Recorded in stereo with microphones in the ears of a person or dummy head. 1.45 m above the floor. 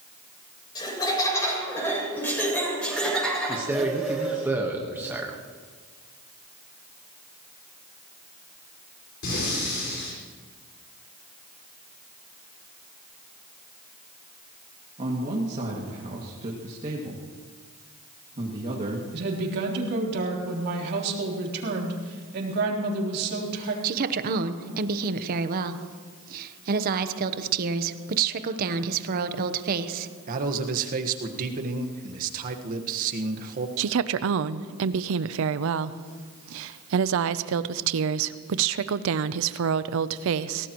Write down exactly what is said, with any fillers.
Isso é muito bom, sir. On one side of the house stood the stable. On the other, it had begun to grow dark when my household returned, and grandmother was so tired. She kept her own, and became it very well. And his eyes filled with tears, which trickled down his furrowed old face. Shadows of his face were deepening, and his tight lips seemed whole. She kept her own, and became it very well. And his eyes filled with tears, which trickled down his furrowed old face.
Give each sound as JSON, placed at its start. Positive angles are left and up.
{"t": 0.8, "sound": "laughter", "side_deg": 20, "distance_m": 8.0}
{"t": 3.5, "sound": "a man speaking", "side_deg": -10, "distance_m": 1.4}
{"t": 9.2, "sound": "breathing", "side_deg": 60, "distance_m": 5.0}
{"t": 15.0, "sound": "a man speaking", "side_deg": -40, "distance_m": 2.5}
{"t": 19.1, "sound": "a woman speaking", "side_deg": -60, "distance_m": 3.5}
{"t": 23.8, "sound": "a woman speaking", "side_deg": -55, "distance_m": 1.0}
{"t": 30.3, "sound": "a man speaking", "side_deg": -50, "distance_m": 1.5}
{"t": 33.8, "sound": "a woman speaking", "side_deg": -70, "distance_m": 0.7}